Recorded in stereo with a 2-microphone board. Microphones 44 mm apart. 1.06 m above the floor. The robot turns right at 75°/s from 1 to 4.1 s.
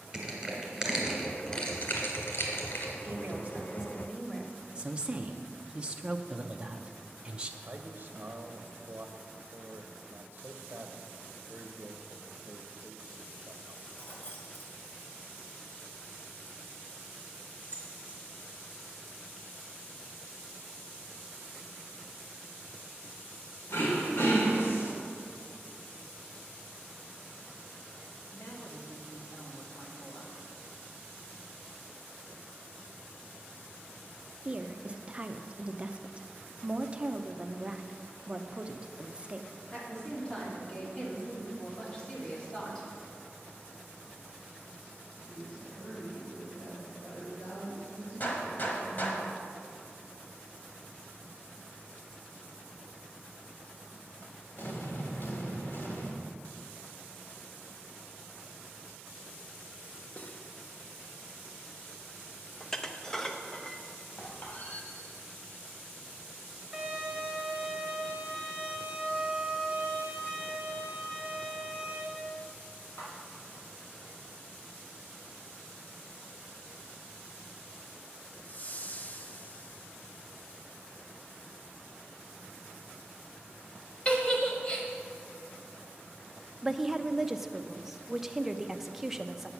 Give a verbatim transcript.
So saying, he stroked the little dot, and she... I just uh, walked forward, and I put that very grateful for Fear is a tyrant and a despot, more terrible than wrath, more potent than mistake. At the same time, gave him food for much serious thought. But he had religious scruples, which hindered the execution of such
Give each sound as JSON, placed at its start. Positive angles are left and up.
{"t": 0.1, "sound": "crushing", "side_deg": -25, "distance_m": 2.0}
{"t": 3.0, "sound": "a woman speaking", "azimuth_deg": -70, "distance_m": 1.4}
{"t": 4.8, "sound": "a woman speaking", "side_deg": -25, "distance_m": 0.6}
{"t": 7.6, "sound": "a man speaking", "side_deg": -45, "distance_m": 0.8}
{"t": 14.0, "sound": "keys jangling", "side_deg": 40, "distance_m": 1.6}
{"t": 17.6, "sound": "keys jangling", "side_deg": 40, "distance_m": 1.9}
{"t": 23.7, "sound": "throat clearing", "side_deg": 80, "distance_m": 2.0}
{"t": 28.3, "sound": "a woman speaking", "side_deg": 80, "distance_m": 1.4}
{"t": 34.5, "sound": "a woman speaking", "side_deg": -25, "distance_m": 0.6}
{"t": 39.7, "sound": "a woman speaking", "side_deg": 20, "distance_m": 3.0}
{"t": 45.1, "sound": "a woman speaking", "side_deg": 70, "distance_m": 3.0}
{"t": 48.2, "sound": "a gunshot", "side_deg": 40, "distance_m": 1.4}
{"t": 54.6, "sound": "an explosion", "side_deg": 60, "distance_m": 1.8}
{"t": 60.2, "sound": "cutlery clinking", "side_deg": 40, "distance_m": 0.8}
{"t": 62.6, "sound": "dishes clattering", "side_deg": 15, "distance_m": 0.7}
{"t": 64.2, "sound": "a squeak", "side_deg": 45, "distance_m": 2.5}
{"t": 66.7, "sound": "a violin", "side_deg": 0, "distance_m": 2.5}
{"t": 73.0, "sound": "a clap", "side_deg": 60, "distance_m": 4.0}
{"t": 78.4, "sound": "a whoosh", "side_deg": 40, "distance_m": 0.6}
{"t": 84.0, "sound": "a giggle", "side_deg": 25, "distance_m": 1.3}
{"t": 86.6, "sound": "a woman speaking", "side_deg": -5, "distance_m": 0.6}